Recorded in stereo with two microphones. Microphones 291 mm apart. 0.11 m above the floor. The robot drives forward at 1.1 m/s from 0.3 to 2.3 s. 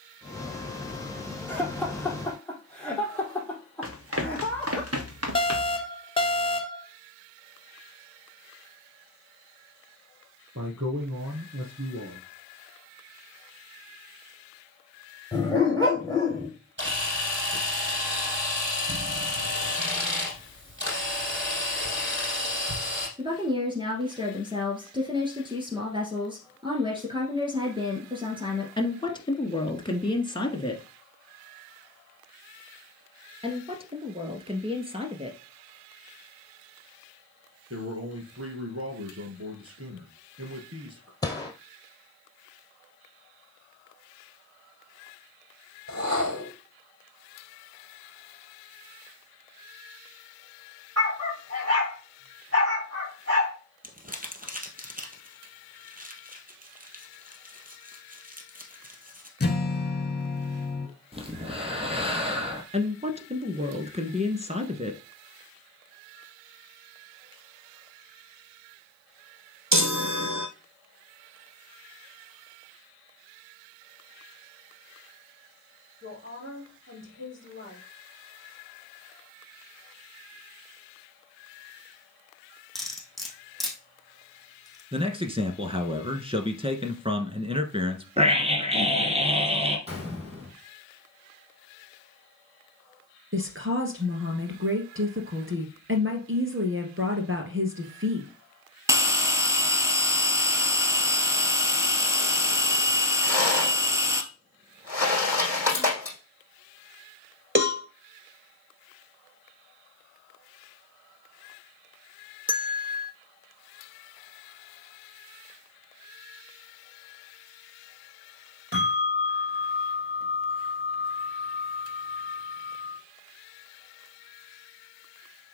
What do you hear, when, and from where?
1.5 s laughter: 5° left (ahead or behind), 3 m
3.8 s running footsteps: 50° right (ahead or behind), 2.5 m; by 5.9 s 65° right (ahead or behind), 1.6 m
5.3 s an alarm: 20° left (ahead or behind), 1.6 m
10.6 s a man speaking: 45° right (ahead or behind), 1.9 m
15.3 s a dog barking: 15° left (ahead or behind), 4 m
16.8 s a camera shutter: 40° right (ahead or behind), 4.5 m
23.2 s a woman speaking: 15° right (ahead or behind), 1.8 m
28.8 s a woman speaking: 15° left (ahead or behind), 1.3 m
33.4 s a woman speaking: 20° right (ahead or behind), 1.6 m
37.7 s a man speaking: 50° right (ahead or behind), 2 m
41.2 s a gunshot: 15° left (ahead or behind), 1.8 m
45.9 s a whoosh: 70° right (ahead or behind), 2.5 m
51.0 s a dog barking: 50° right (ahead or behind), 3 m
53.8 s crumpling: 30° right (ahead or behind), 1.4 m
59.4 s a guitar: 35° left (ahead or behind), 1.8 m
61.1 s breathing: 20° right (ahead or behind), 1.7 m
62.7 s a woman speaking: 20° right (ahead or behind), 1.2 m
69.7 s a chime: 70° right (ahead or behind), 0.8 m
76.0 s a woman speaking: 40° right (ahead or behind), 4 m
82.8 s cutlery clinking: centre (ahead or behind), 2.5 m
84.9 s a man speaking: 20° right (ahead or behind), 1.1 m
88.2 s a scream: 20° right (ahead or behind), 1.4 m
89.9 s a gunshot: 20° right (ahead or behind), 3 m
93.3 s a woman speaking: 45° right (ahead or behind), 2 m
98.9 s a bell: 10° right (ahead or behind), 0.9 m
103.2 s a rattle: 10° right (ahead or behind), 4 m
107.5 s a cowbell: 40° right (ahead or behind), 1.5 m
112.5 s a bell: 15° right (ahead or behind), 0.5 m
118.7 s a bell: 35° right (ahead or behind), 4.5 m